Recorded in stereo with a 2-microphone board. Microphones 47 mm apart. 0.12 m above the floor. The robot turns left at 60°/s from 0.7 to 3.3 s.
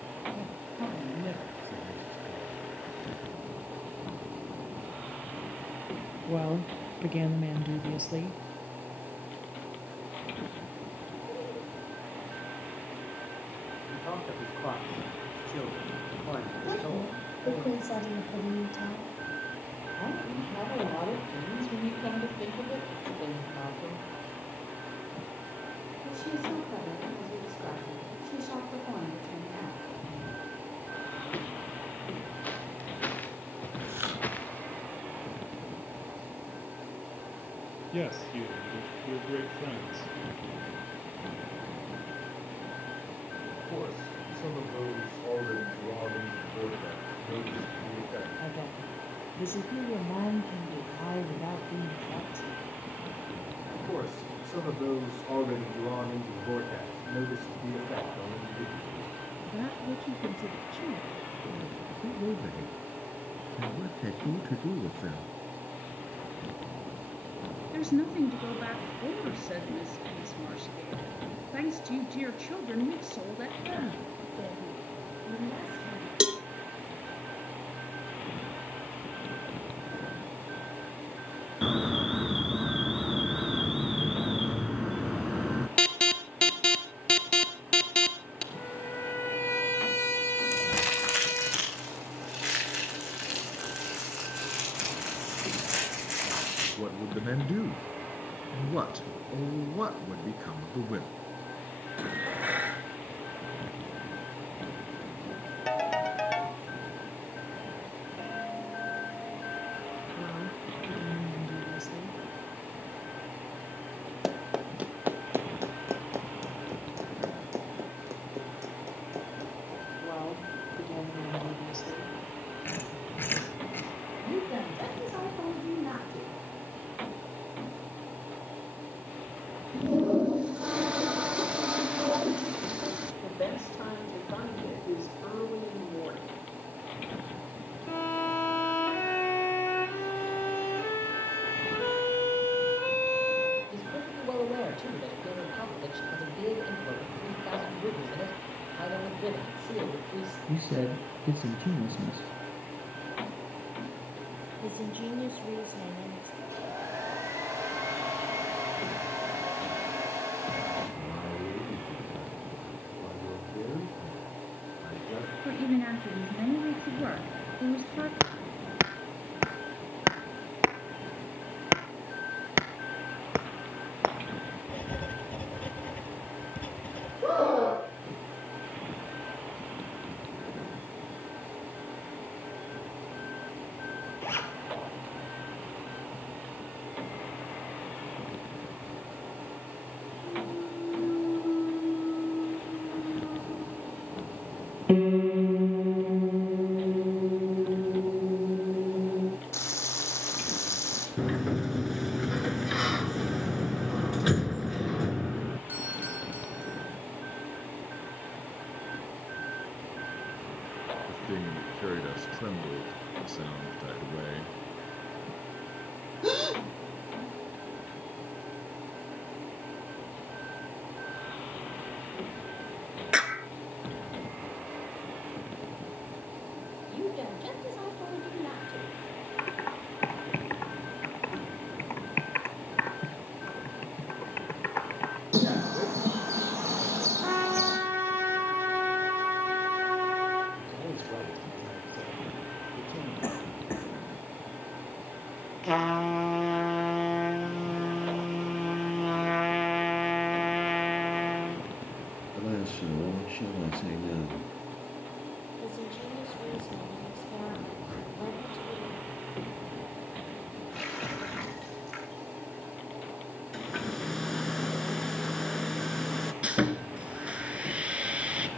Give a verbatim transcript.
Well, began the man dubiously, we thought that we crossed children, heart, and soul. The queen said in the pudding tell. Don't we have a lot of things when you come to think of it? Then Malcolm. But she is so clever, as you described her. She shall perform the turning out. Yes, you admitted. We're great friends. Of course, some of those already drawn into the photograph noticed the effect. I bet. The superior man can be high without being kept. Of course, some of those already drawn into the vortex noticed the effect on individuals. That which you consider cheap. Who were they? And what had he to do with them? There's nothing to go back over, said Miss Peace Marshgate. Thanks to you dear children, we've sold at half. Said he. You must have. What would the men do? And what, oh, what would become of the women? Well, began the man dubiously. Well, began the man dubiously. You've done just as I told you not to. The best time to find it is early in the morning. He's perfectly well aware, too, that Fyodor Pavlovich has a big envelope with three thousand rubles in it, tied up with ribbon, sealed with three... You said his ingenuousness. His ingenious reasoning and its... For even after these many weeks of work, it was hard. The thing that carried us trembled, the sound died away. You've done just as I told you not to. Alas, what shall I say now? His ingenious reasoning and experiment led him to believe.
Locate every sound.
0.4 s a man speaking: 35° right, 2.5 m; by 2.7 s 155° right, 2.5 m
6.3 s a woman speaking: 30° right (ahead or behind), 1.8 m
11.3 s laughter: 55° left (ahead or behind), 3.5 m
13.9 s a man speaking: 25° left (ahead or behind), 5 m
16.6 s a woman speaking: 65° left (ahead or behind), 6 m
20.0 s a woman speaking: 20° left (ahead or behind), 4.5 m
26.0 s a woman speaking: 15° right (ahead or behind), 6 m
30.0 s footsteps: 35° left (ahead or behind), 5.5 m; by 34.8 s 40° left (ahead or behind), 1.8 m
33.8 s chewing: 50° right (ahead or behind), 6 m
37.9 s a man speaking: centre (ahead or behind), 2.5 m
43.5 s a man speaking: 25° left (ahead or behind), 6.5 m
48.4 s a woman speaking: 55° left (ahead or behind), 2.5 m
53.7 s a man speaking: 5° right (ahead or behind), 10 m
59.5 s a woman speaking: 10° right (ahead or behind), 1.2 m
62.0 s a man speaking: 5° right (ahead or behind), 1.3 m
67.7 s a woman speaking: 15° right (ahead or behind), 2.5 m
73.6 s a woman speaking: 25° right (ahead or behind), 3 m
76.2 s a cowbell: 20° right (ahead or behind), 0.7 m
81.6 s an alarm: 5° right (ahead or behind), 0.8 m
85.8 s an alarm: 20° left (ahead or behind), 1.2 m
88.5 s a trumpet: 65° left (ahead or behind), 5.5 m
90.5 s crumpling: 15° right (ahead or behind), 9 m
96.8 s a man speaking: 25° right (ahead or behind), 1.3 m
102.0 s dishes clattering: 40° right (ahead or behind), 1.0 m
105.7 s a ringtone: 15° left (ahead or behind), 1.4 m
108.2 s a bell: 40° right (ahead or behind), 9 m
110.2 s a woman speaking: 10° right (ahead or behind), 1.3 m
114.2 s running footsteps: 5° right (ahead or behind), 1.0 m; by 119.8 s 80° right, 4 m
120.0 s a woman speaking: 20° left (ahead or behind), 4.5 m
122.7 s a squeak: 45° left (ahead or behind), 1.8 m
124.2 s a woman speaking: 50° right (ahead or behind), 5.5 m
129.7 s a toilet flushing: 25° right (ahead or behind), 1.0 m
133.2 s a woman speaking: 60° left (ahead or behind), 5.5 m
137.9 s a violin: 50° left (ahead or behind), 6 m
143.7 s a man speaking: 10° right (ahead or behind), 5 m
150.5 s a man speaking: 35° right (ahead or behind), 1.9 m
154.6 s a woman speaking: 35° right (ahead or behind), 3 m
156.4 s a hair dryer: 80° right, 5.5 m
161.0 s a man speaking: 40° left (ahead or behind), 6 m
165.4 s a woman speaking: 35° right (ahead or behind), 2.5 m
168.2 s hammering: 70° right (ahead or behind), 0.7 m
174.7 s writing: 35° left (ahead or behind), 0.7 m
177.2 s a scream: 20° right (ahead or behind), 5 m
184.2 s a zipper: 60° left (ahead or behind), 1.4 m
190.2 s a clunk: 20° left (ahead or behind), 1.3 m
194.9 s a piano: 35° right (ahead or behind), 0.7 m
199.5 s frying: 70° left (ahead or behind), 2.5 m
201.2 s a sliding door: 5° right (ahead or behind), 0.7 m
205.7 s a doorbell: 45° right (ahead or behind), 3 m
211.1 s a man speaking: 10° right (ahead or behind), 1.1 m
216.2 s a gasp: 15° right (ahead or behind), 0.6 m
223.1 s a clap: 20° right (ahead or behind), 1.3 m
226.9 s a woman speaking: 20° right (ahead or behind), 4.5 m
229.4 s typing on a keyboard: 60° left (ahead or behind), 0.8 m
235.3 s a bird: 75° right (ahead or behind), 3.5 m
237.2 s a trumpet: 55° right (ahead or behind), 2.5 m
240.6 s a man speaking: 40° right (ahead or behind), 5.5 m
243.2 s a cough: 50° left (ahead or behind), 5.5 m
245.6 s a trumpet: 5° left (ahead or behind), 1.2 m
252.3 s a man speaking: 25° left (ahead or behind), 2.5 m
255.6 s a woman speaking: 25° left (ahead or behind), 4.5 m
257.8 s a whoosh: 25° right (ahead or behind), 5.5 m
260.7 s a running tap: 10° left (ahead or behind), 6.5 m
263.5 s a hair dryer: 10° left (ahead or behind), 1.6 m
266.4 s sawing: 30° right (ahead or behind), 1.6 m